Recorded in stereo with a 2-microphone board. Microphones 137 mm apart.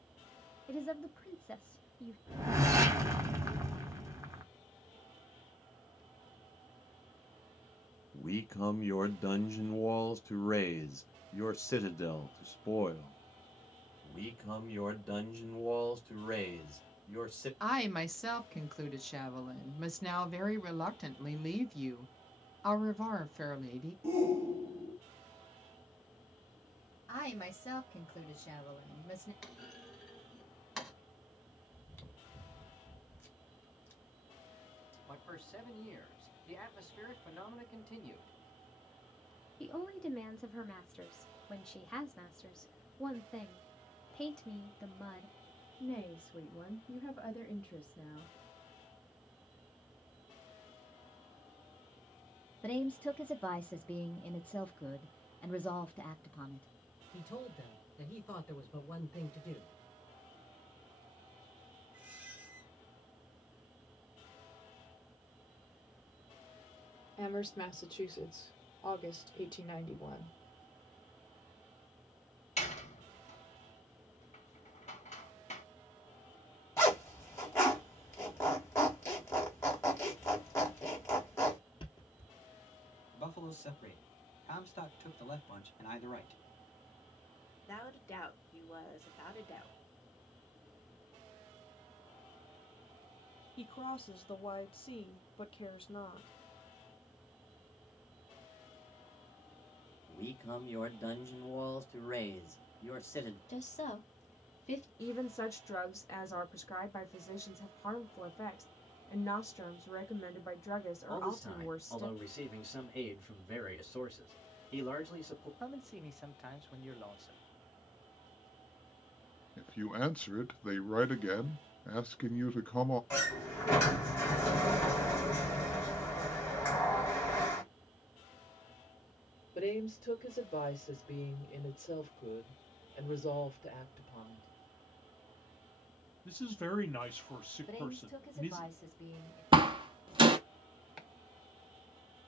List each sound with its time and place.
0.7 s a woman speaking: 10° left (ahead or behind), 0.5 m
2.3 s a whoosh: 20° right (ahead or behind), 0.9 m
8.1 s a man speaking: 20° left (ahead or behind), 0.5 m
14.0 s a man speaking: 5° left (ahead or behind), 1.3 m
17.6 s a woman speaking: centre (ahead or behind), 0.7 m
24.0 s a shout: 15° right (ahead or behind), 1.2 m
27.1 s a woman speaking: 20° left (ahead or behind), 1.3 m
29.4 s a clunk: 5° left (ahead or behind), 1.1 m
31.7 s chewing: 15° left (ahead or behind), 1.2 m
35.1 s a man speaking: 5° left (ahead or behind), 1.4 m
39.6 s a woman speaking: 5° left (ahead or behind), 0.7 m
45.8 s a woman speaking: 10° left (ahead or behind), 0.8 m
52.6 s a woman speaking: 10° left (ahead or behind), 0.6 m
57.1 s a man speaking: 15° left (ahead or behind), 1.6 m
61.9 s a squeak: 10° right (ahead or behind), 0.9 m
67.2 s a woman speaking: 30° left (ahead or behind), 1.5 m
72.6 s a door slam: 60° left (ahead or behind), 1.6 m
76.8 s a zipper: 20° left (ahead or behind), 1.8 m
81.8 s a thud: 40° left (ahead or behind), 1.2 m
83.1 s a man speaking: 55° left (ahead or behind), 1.6 m
87.7 s a woman speaking: 20° left (ahead or behind), 1.2 m
93.6 s a woman speaking: 40° left (ahead or behind), 0.7 m
100.1 s a man speaking: 20° left (ahead or behind), 1.1 m
103.5 s a woman speaking: 60° left (ahead or behind), 1.0 m
105.0 s a woman speaking: 20° left (ahead or behind), 1.0 m
111.1 s a man speaking: 5° left (ahead or behind), 1.4 m
115.6 s a man speaking: centre (ahead or behind), 0.7 m
119.6 s a man speaking: 10° left (ahead or behind), 0.6 m
123.1 s a sliding door: 20° left (ahead or behind), 1.7 m
129.6 s a woman speaking: 65° left (ahead or behind), 1.5 m
136.2 s a man speaking: 15° left (ahead or behind), 0.7 m
137.7 s a woman speaking: 20° left (ahead or behind), 1.5 m
139.5 s a door slam: 35° right (ahead or behind), 0.6 m
141.0 s chopping: centre (ahead or behind), 0.9 m